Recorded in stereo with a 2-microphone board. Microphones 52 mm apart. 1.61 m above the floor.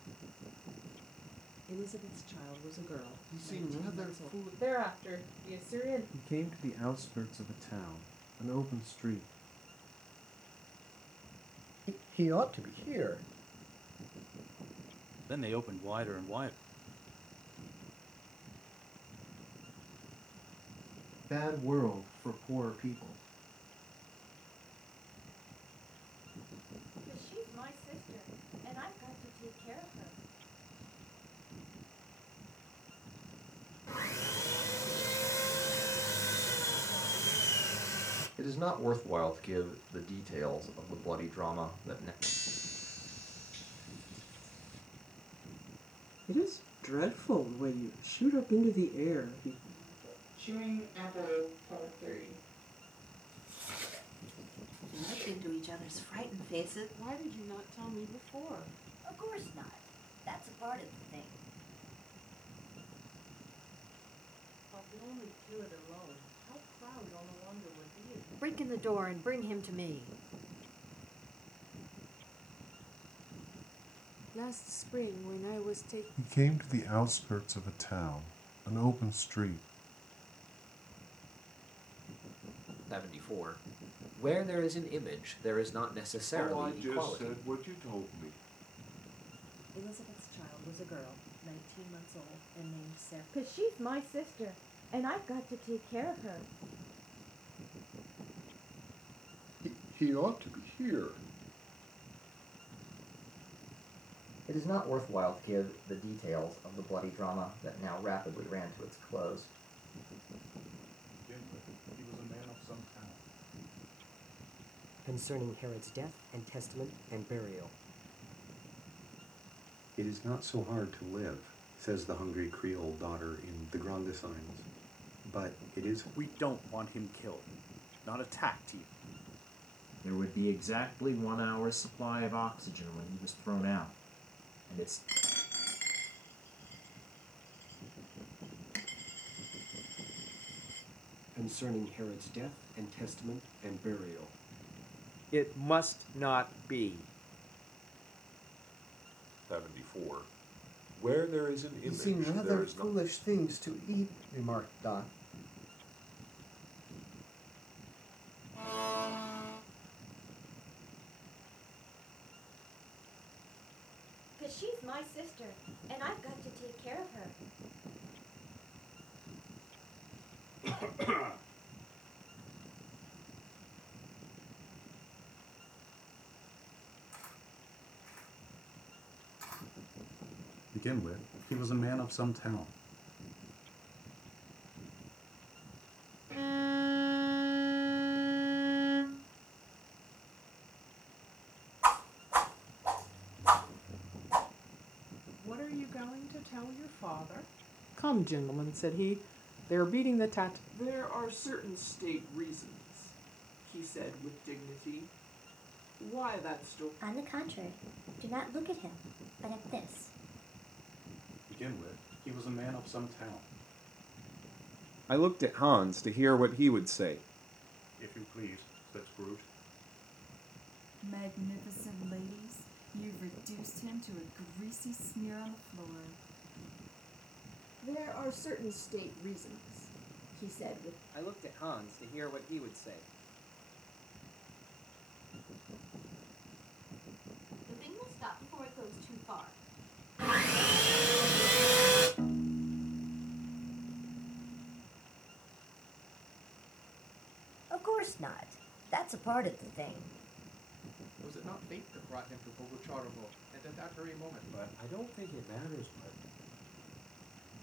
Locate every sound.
1.7 s a woman speaking: 5° left (ahead or behind), 1.5 m
3.3 s a man speaking: centre (ahead or behind), 1.0 m
4.6 s a woman speaking: 30° right (ahead or behind), 2.5 m
6.1 s a man speaking: 10° left (ahead or behind), 0.7 m
11.9 s a man speaking: 45° right (ahead or behind), 0.8 m
15.3 s a man speaking: 45° right (ahead or behind), 0.5 m
21.3 s a man speaking: 10° right (ahead or behind), 1.5 m
27.1 s a woman speaking: 30° right (ahead or behind), 4 m
33.9 s sawing: 75° left (ahead or behind), 0.8 m
38.4 s a man speaking: 10° left (ahead or behind), 2.0 m
42.2 s a chime: 10° left (ahead or behind), 5.5 m
46.3 s a woman speaking: 75° left (ahead or behind), 2 m
49.6 s chewing: 30° right (ahead or behind), 4 m
54.9 s a woman speaking: 10° left (ahead or behind), 4.5 m
57.0 s a woman speaking: 20° left (ahead or behind), 2 m
59.0 s a woman speaking: 30° right (ahead or behind), 3.5 m
64.7 s a woman speaking: 20° right (ahead or behind), 3.5 m
68.4 s a woman speaking: 45° right (ahead or behind), 0.7 m
74.3 s a woman speaking: 65° left (ahead or behind), 0.6 m
76.2 s a man speaking: 60° left (ahead or behind), 0.7 m
82.9 s a man speaking: 5° right (ahead or behind), 1.5 m
86.3 s a man speaking: 30° left (ahead or behind), 2.5 m
89.8 s a woman speaking: 40° left (ahead or behind), 1.9 m
93.3 s a woman speaking: 35° right (ahead or behind), 0.9 m
99.6 s a man speaking: 55° right (ahead or behind), 1.3 m
104.5 s a man speaking: 75° left (ahead or behind), 1.5 m
111.2 s a man speaking: 35° right (ahead or behind), 2.5 m
115.0 s a man speaking: 60° right (ahead or behind), 0.8 m
120.0 s a man speaking: 65° right (ahead or behind), 1.4 m
126.2 s a man speaking: 55° left (ahead or behind), 0.8 m
130.0 s a man speaking: 75° left (ahead or behind), 1.9 m
135.1 s a dropped coin: 45° left (ahead or behind), 1.3 m
141.3 s a man speaking: 25° right (ahead or behind), 2.5 m
145.3 s a woman speaking: 40° left (ahead or behind), 0.6 m
149.5 s a man speaking: 65° right (ahead or behind), 1.1 m
151.8 s a man speaking: 75° left (ahead or behind), 1.6 m
158.6 s a blender: 35° left (ahead or behind), 0.8 m
164.4 s a woman speaking: 5° left (ahead or behind), 4.5 m
170.6 s a cough: centre (ahead or behind), 4.5 m
177.1 s a camera shutter: 15° left (ahead or behind), 3.5 m
180.7 s a man speaking: 70° left (ahead or behind), 1.1 m
186.3 s a violin: 55° right (ahead or behind), 0.8 m
191.8 s a whoosh: 40° right (ahead or behind), 1.8 m
195.4 s a woman speaking: 35° left (ahead or behind), 1.9 m
198.0 s a woman speaking: 50° left (ahead or behind), 0.8 m
200.7 s a woman speaking: 35° left (ahead or behind), 3.5 m
207.0 s a woman speaking: 45° right (ahead or behind), 1.8 m
211.5 s a man speaking: 20° right (ahead or behind), 3.5 m
215.1 s a man speaking: 65° right (ahead or behind), 0.7 m
218.0 s a man speaking: 45° left (ahead or behind), 1.2 m
221.0 s a woman speaking: 55° right (ahead or behind), 2.0 m
227.8 s a woman speaking: 75° left (ahead or behind), 2.0 m
231.1 s a man speaking: 50° left (ahead or behind), 1.2 m
237.7 s a woman speaking: 25° right (ahead or behind), 5 m
240.2 s sawing: 20° right (ahead or behind), 4.5 m
242.2 s a piano: 40° left (ahead or behind), 0.5 m
247.7 s a woman speaking: 55° left (ahead or behind), 0.9 m
251.2 s a man speaking: 5° right (ahead or behind), 2.5 m
254.5 s a man speaking: 40° left (ahead or behind), 1.8 m